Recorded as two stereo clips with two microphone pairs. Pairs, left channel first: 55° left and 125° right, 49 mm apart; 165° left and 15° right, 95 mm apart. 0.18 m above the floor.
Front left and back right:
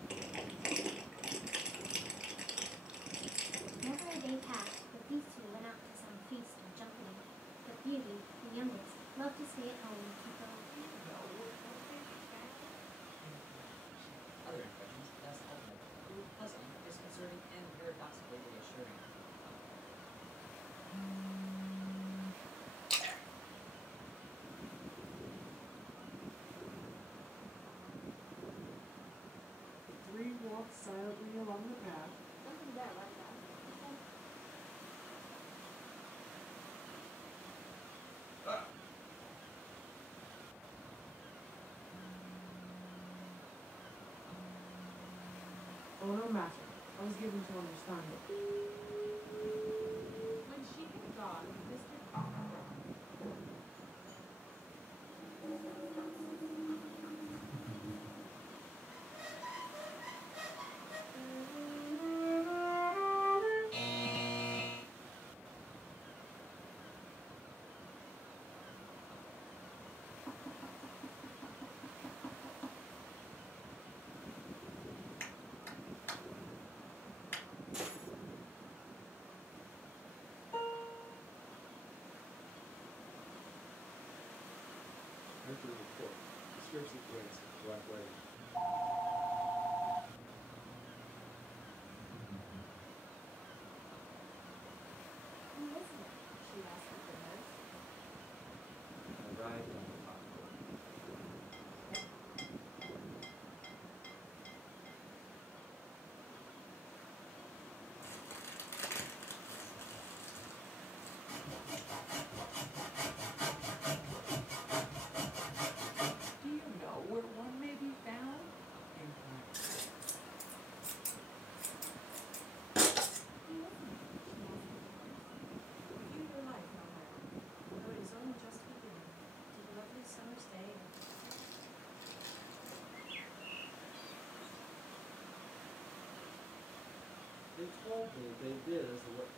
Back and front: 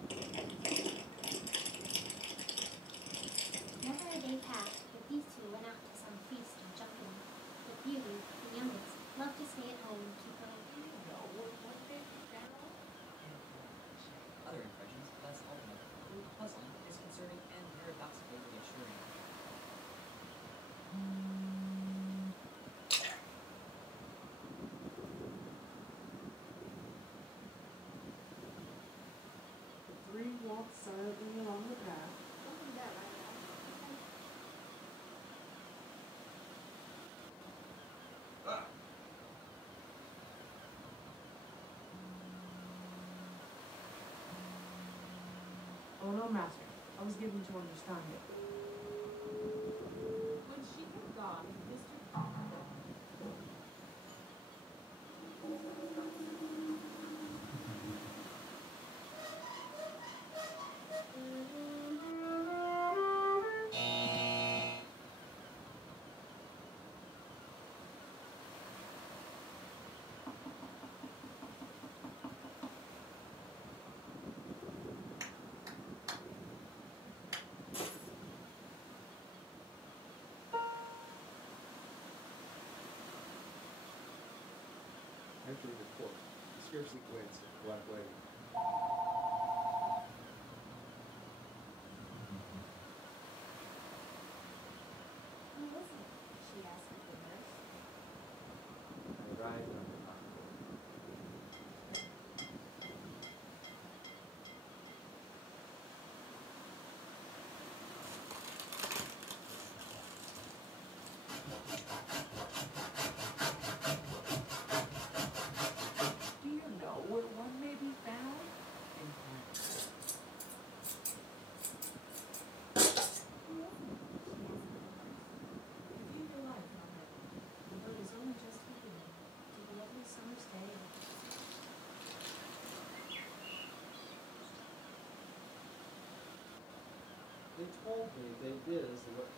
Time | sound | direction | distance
0.1 | crushing | 170° left | 0.7 m
3.8 | a woman speaking | 120° right | 1.0 m
10.7 | a woman speaking | 95° left | 1.9 m
14.4 | a man speaking | 20° left | 1.2 m
20.9 | a phone buzzing | 115° left | 0.7 m
22.9 | a splash | 140° left | 1.2 m
29.9 | a woman speaking | 155° left | 1.3 m
32.4 | a woman speaking | 110° left | 1.8 m
38.4 | a shout | 25° left | 1.8 m
41.9 | a phone buzzing | 120° left | 2.0 m
46.0 | a woman speaking | 80° left | 1.4 m
48.3 | an alarm | 110° left | 1.1 m
50.5 | a woman speaking | 15° right | 2 m
52.1 | a running tap | 120° left | 1.7 m
57.2 | laughter | 135° left | 2 m
58.9 | a squeak | 50° right | 1.0 m
61.1 | a flute | 125° left | 2 m
63.7 | a buzzer | 125° left | 2.5 m
70.3 | tapping | 105° left | 1.1 m
75.2 | a clap | 25° left | 2 m
77.7 | a gunshot | 165° left | 0.8 m
80.5 | a piano | 10° left | 1.3 m
85.4 | a man speaking | 30° left | 1.4 m
88.4 | a phone ringing | 50° left | 0.7 m
91.8 | laughter | 150° left | 1.5 m
95.5 | a woman speaking | 20° left | 1.8 m
99.2 | a man speaking | 165° left | 1.4 m
101.5 | a clink | 125° left | 1.6 m
108.0 | a crack | 35° left | 0.7 m
111.3 | sawing | 95° left | 1.7 m
116.4 | a woman speaking | 10° right | 1.0 m
119.5 | scissors | 30° right | 1.4 m
123.5 | a woman speaking | 125° left | 2.5 m
126.0 | a woman speaking | 150° left | 1.9 m
130.9 | crumpling | 55° left | 0.7 m
132.9 | a bird | 50° right | 1.1 m
137.6 | a man speaking | 170° right | 1.8 m